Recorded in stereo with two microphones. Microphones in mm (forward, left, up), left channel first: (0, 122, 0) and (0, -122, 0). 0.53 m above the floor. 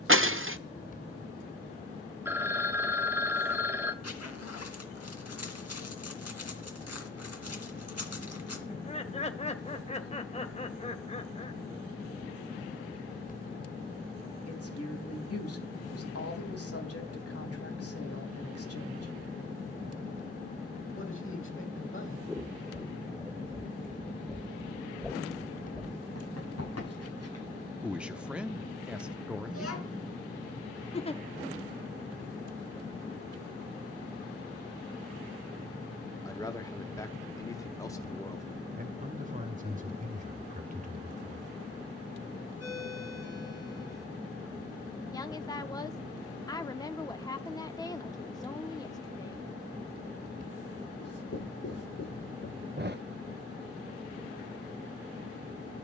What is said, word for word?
Its yearly use was all subject to contract sale and exchange. What does he expect to buy? Who is your friend? Asked Doris. I'd rather have it back than anything else in the world. An undefined sense of danger crept into her. Young as I was, I remember what happened that day like it was only yesterday.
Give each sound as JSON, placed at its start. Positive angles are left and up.
{"t": 0.1, "sound": "breaking glass", "side_deg": -55, "distance_m": 0.7}
{"t": 2.2, "sound": "a phone ringing", "side_deg": -10, "distance_m": 0.9}
{"t": 4.0, "sound": "a zipper", "side_deg": 85, "distance_m": 2.0}
{"t": 8.7, "sound": "laughter", "side_deg": 30, "distance_m": 1.8}
{"t": 14.5, "sound": "a woman speaking", "side_deg": 75, "distance_m": 3.0}
{"t": 20.9, "sound": "a man speaking", "side_deg": 60, "distance_m": 4.0}
{"t": 22.3, "sound": "scissors", "side_deg": 0, "distance_m": 1.6}
{"t": 26.1, "sound": "running footsteps", "side_deg": 85, "distance_m": 8.5}
{"t": 27.8, "sound": "a man speaking", "side_deg": -5, "distance_m": 0.9}
{"t": 29.5, "sound": "a child speaking", "side_deg": 65, "distance_m": 4.0}
{"t": 30.9, "sound": "a giggle", "side_deg": 25, "distance_m": 0.7}
{"t": 36.2, "sound": "a man speaking", "side_deg": 15, "distance_m": 1.6}
{"t": 38.8, "sound": "a man speaking", "side_deg": -30, "distance_m": 1.7}
{"t": 42.6, "sound": "a ringtone", "side_deg": 85, "distance_m": 7.0}
{"t": 45.1, "sound": "a woman speaking", "side_deg": 15, "distance_m": 0.9}
{"t": 51.0, "sound": "writing", "side_deg": 85, "distance_m": 8.5}
{"t": 52.8, "sound": "a thud", "side_deg": -45, "distance_m": 0.6}